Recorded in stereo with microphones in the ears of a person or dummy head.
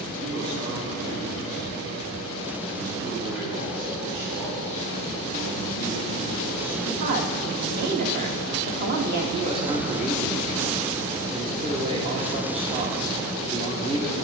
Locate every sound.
0.2 s a man speaking: 60° right (ahead or behind), 3.5 m; by 6.8 s 70° right (ahead or behind), 8.5 m
6.9 s a woman speaking: 45° right (ahead or behind), 1.1 m
9.3 s a man speaking: 30° right (ahead or behind), 0.9 m